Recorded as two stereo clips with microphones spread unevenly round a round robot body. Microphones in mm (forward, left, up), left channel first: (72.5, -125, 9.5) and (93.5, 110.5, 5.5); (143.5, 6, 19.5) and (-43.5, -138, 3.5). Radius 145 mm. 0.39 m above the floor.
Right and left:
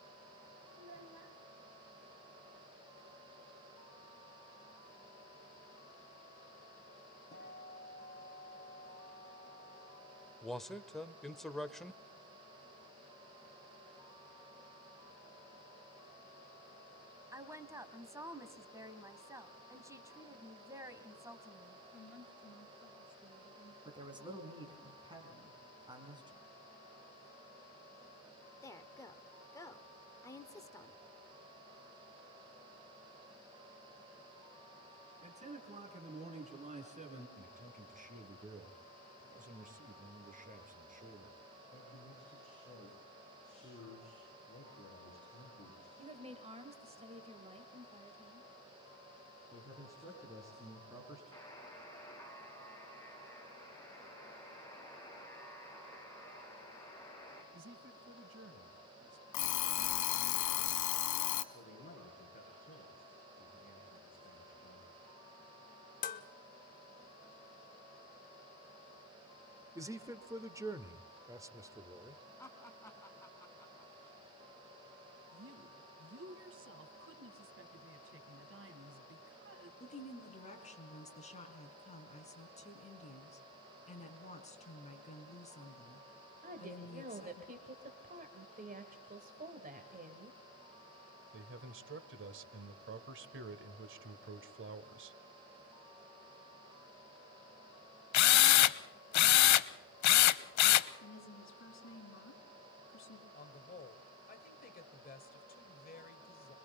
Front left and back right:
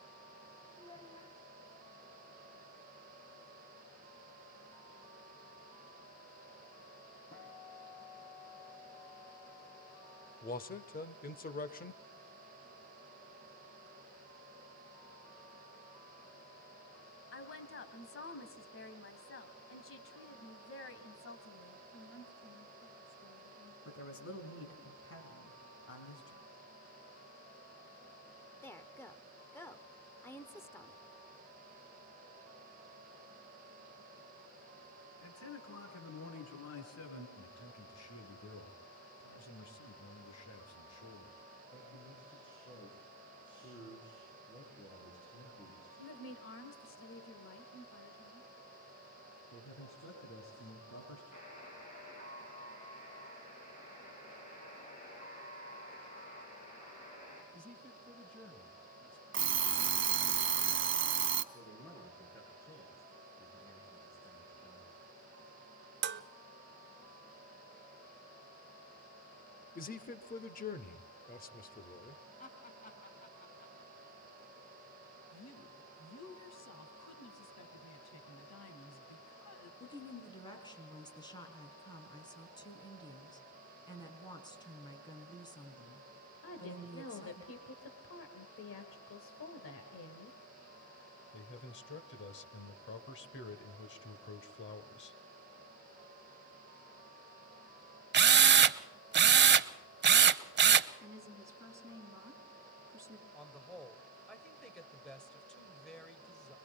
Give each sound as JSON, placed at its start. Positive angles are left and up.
{"t": 0.8, "sound": "a child speaking", "azimuth_deg": 110, "distance_m": 1.9}
{"t": 7.3, "sound": "a guitar", "azimuth_deg": -30, "distance_m": 9.0}
{"t": 10.4, "sound": "a man speaking", "azimuth_deg": -5, "distance_m": 1.1}
{"t": 17.3, "sound": "a woman speaking", "azimuth_deg": 10, "distance_m": 2.0}
{"t": 21.9, "sound": "a woman speaking", "azimuth_deg": 0, "distance_m": 5.0}
{"t": 23.9, "sound": "a man speaking", "azimuth_deg": 15, "distance_m": 4.5}
{"t": 28.6, "sound": "a woman speaking", "azimuth_deg": -35, "distance_m": 1.1}
{"t": 35.2, "sound": "a man speaking", "azimuth_deg": 25, "distance_m": 6.0}
{"t": 37.4, "sound": "a man speaking", "azimuth_deg": 30, "distance_m": 5.0}
{"t": 41.7, "sound": "a man speaking", "azimuth_deg": -35, "distance_m": 9.0}
{"t": 46.0, "sound": "a woman speaking", "azimuth_deg": 30, "distance_m": 1.8}
{"t": 49.5, "sound": "a man speaking", "azimuth_deg": 10, "distance_m": 5.0}
{"t": 51.3, "sound": "a buzzer", "azimuth_deg": -20, "distance_m": 6.5}
{"t": 57.5, "sound": "a man speaking", "azimuth_deg": 125, "distance_m": 2.0}
{"t": 59.3, "sound": "an alarm clock", "azimuth_deg": -105, "distance_m": 1.2}
{"t": 61.5, "sound": "a man speaking", "azimuth_deg": -40, "distance_m": 5.5}
{"t": 66.0, "sound": "dishes clattering", "azimuth_deg": -145, "distance_m": 0.6}
{"t": 69.8, "sound": "a man speaking", "azimuth_deg": 20, "distance_m": 1.1}
{"t": 72.4, "sound": "laughter", "azimuth_deg": -15, "distance_m": 4.0}
{"t": 75.3, "sound": "a woman speaking", "azimuth_deg": 60, "distance_m": 3.0}
{"t": 79.8, "sound": "a woman speaking", "azimuth_deg": -35, "distance_m": 4.5}
{"t": 86.4, "sound": "a woman speaking", "azimuth_deg": 45, "distance_m": 1.9}
{"t": 91.3, "sound": "a man speaking", "azimuth_deg": 75, "distance_m": 1.4}
{"t": 98.1, "sound": "a drill", "azimuth_deg": -95, "distance_m": 0.7}
{"t": 101.0, "sound": "a woman speaking", "azimuth_deg": -65, "distance_m": 4.5}
{"t": 103.3, "sound": "a man speaking", "azimuth_deg": -50, "distance_m": 1.8}